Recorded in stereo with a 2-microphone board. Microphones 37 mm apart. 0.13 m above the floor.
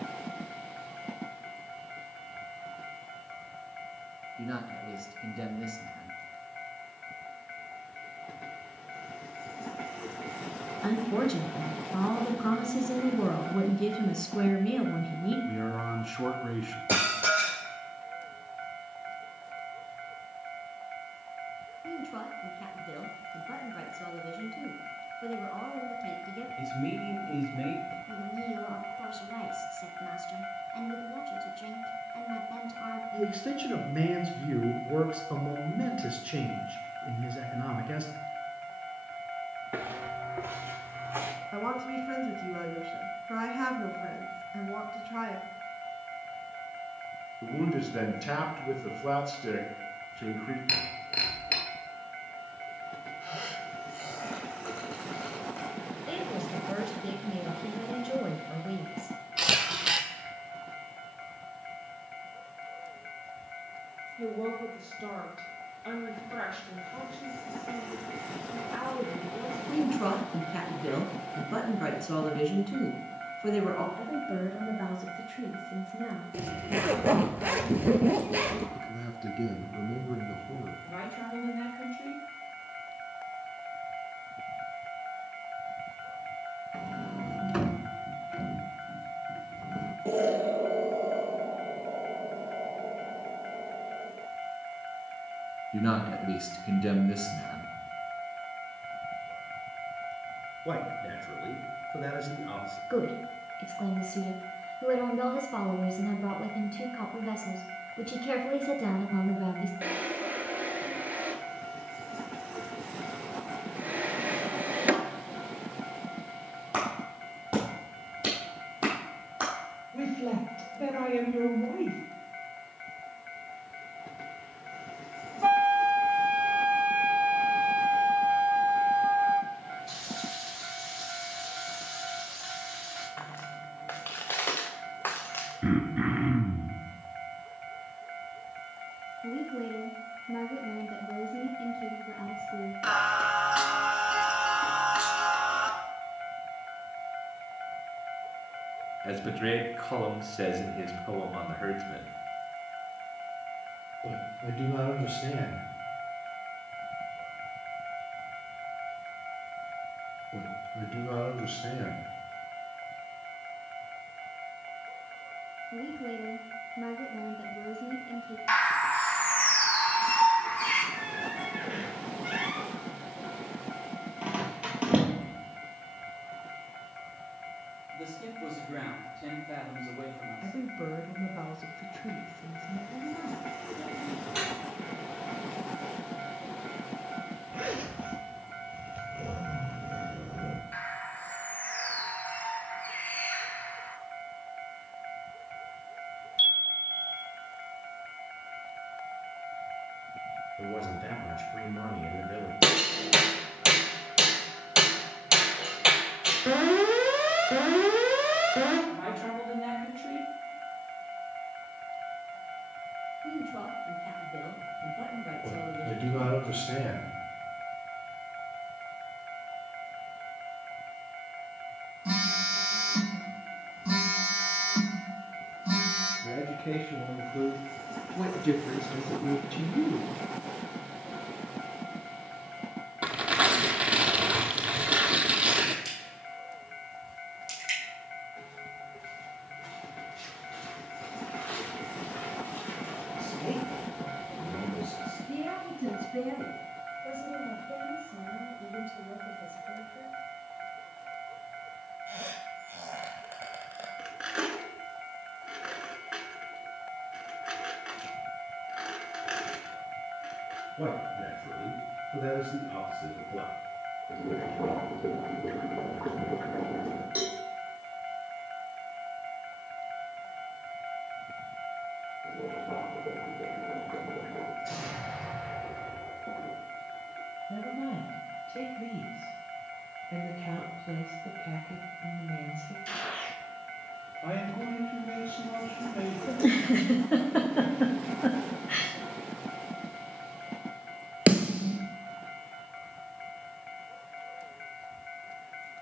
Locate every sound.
4.4 s a man speaking: 15° right (ahead or behind), 1.0 m
10.8 s a woman speaking: 20° left (ahead or behind), 1.0 m
15.5 s a man speaking: centre (ahead or behind), 1.1 m
16.9 s dishes clattering: 55° right (ahead or behind), 4 m
21.8 s a woman speaking: 10° left (ahead or behind), 1.2 m
26.6 s a man speaking: 10° left (ahead or behind), 1.8 m
28.1 s a woman speaking: 15° left (ahead or behind), 1.1 m
33.1 s a man speaking: 30° right (ahead or behind), 1.2 m
39.7 s footsteps: 50° right (ahead or behind), 0.7 m; by 41.3 s 70° right (ahead or behind), 1.4 m
41.5 s a woman speaking: 15° right (ahead or behind), 1.1 m
47.4 s a man speaking: 10° left (ahead or behind), 1.8 m
50.7 s breaking glass: 35° left (ahead or behind), 1.4 m
53.2 s a squeak: 70° left (ahead or behind), 2.5 m
56.1 s a woman speaking: 15° right (ahead or behind), 1.4 m
59.4 s a camera shutter: 20° right (ahead or behind), 0.9 m
64.2 s a woman speaking: 15° right (ahead or behind), 3 m
69.7 s a woman speaking: 15° left (ahead or behind), 1.6 m
74.0 s a woman speaking: 10° right (ahead or behind), 2.0 m
76.3 s a zipper: 55° right (ahead or behind), 0.6 m
78.8 s a man speaking: centre (ahead or behind), 1.3 m
80.8 s a woman speaking: 55° left (ahead or behind), 2 m
86.7 s a sliding door: 20° right (ahead or behind), 0.6 m
90.0 s an explosion: 80° right, 0.6 m
95.7 s a man speaking: 20° left (ahead or behind), 1.1 m
100.7 s a man speaking: 5° left (ahead or behind), 1.5 m
102.9 s a woman speaking: 30° left (ahead or behind), 1.3 m
109.8 s a drawer: 50° right (ahead or behind), 0.7 m
116.7 s a clap: 40° right (ahead or behind), 3.5 m
119.9 s a woman speaking: 25° left (ahead or behind), 3.5 m
125.4 s a flute: 55° right (ahead or behind), 0.8 m
129.9 s frying: 5° right (ahead or behind), 4 m
133.2 s footsteps: 80° left, 0.7 m; by 135.5 s 55° left (ahead or behind), 1.7 m
135.6 s throat clearing: 45° right (ahead or behind), 0.9 m
139.2 s a woman speaking: 30° left (ahead or behind), 1.4 m
142.8 s singing: 25° right (ahead or behind), 1.0 m
149.0 s a man speaking: centre (ahead or behind), 1.2 m
154.0 s a man speaking: 55° left (ahead or behind), 3 m
160.3 s a man speaking: 30° left (ahead or behind), 1.3 m
165.7 s a woman speaking: 25° left (ahead or behind), 1.3 m
168.5 s a bird: 45° left (ahead or behind), 1.5 m
170.9 s a squeak: 30° right (ahead or behind), 1.6 m
177.9 s a man speaking: 5° left (ahead or behind), 3.5 m
180.4 s a woman speaking: 10° left (ahead or behind), 1.1 m
182.9 s a woman speaking: 20° right (ahead or behind), 4 m
184.3 s dripping: 15° right (ahead or behind), 2.5 m
187.5 s a zipper: 40° right (ahead or behind), 1.2 m
190.7 s a bird: 50° left (ahead or behind), 0.6 m
196.4 s a chime: 45° left (ahead or behind), 1.5 m
200.6 s a man speaking: 15° left (ahead or behind), 2.0 m
202.6 s hammering: 25° right (ahead or behind), 1.1 m
206.5 s an alarm: 40° right (ahead or behind), 1.3 m
208.9 s a woman speaking: 15° left (ahead or behind), 3.5 m
213.2 s a woman speaking: 20° right (ahead or behind), 4 m
215.4 s a man speaking: 30° left (ahead or behind), 3 m
222.1 s a phone buzzing: 40° right (ahead or behind), 2 m
226.2 s a man speaking: 35° left (ahead or behind), 2.5 m
228.2 s a woman speaking: 20° left (ahead or behind), 2.5 m
233.0 s tearing paper: 30° right (ahead or behind), 0.8 m
235.8 s a crack: 10° right (ahead or behind), 3.5 m
238.4 s footsteps: 25° right (ahead or behind), 3.5 m; by 243.1 s 65° left (ahead or behind), 3 m
243.2 s a man speaking: 20° left (ahead or behind), 1.8 m
245.3 s a woman speaking: 45° right (ahead or behind), 1.7 m
247.0 s a woman speaking: 50° right (ahead or behind), 2.5 m
252.1 s a squeak: 70° right (ahead or behind), 1.2 m
254.0 s cutlery clinking: 20° right (ahead or behind), 0.8 m
260.8 s a man speaking: 35° right (ahead or behind), 2 m
264.1 s boiling: 30° left (ahead or behind), 2.5 m
267.1 s a cowbell: 45° right (ahead or behind), 1.7 m
272.2 s boiling: 25° left (ahead or behind), 2.5 m
274.6 s an explosion: 5° right (ahead or behind), 3 m
277.5 s a woman speaking: 30° left (ahead or behind), 2.5 m
282.9 s a gunshot: 30° left (ahead or behind), 1.3 m
284.2 s a man speaking: 55° left (ahead or behind), 3 m
286.3 s a giggle: 25° left (ahead or behind), 1.6 m
291.3 s a snare drum: 40° right (ahead or behind), 1.0 m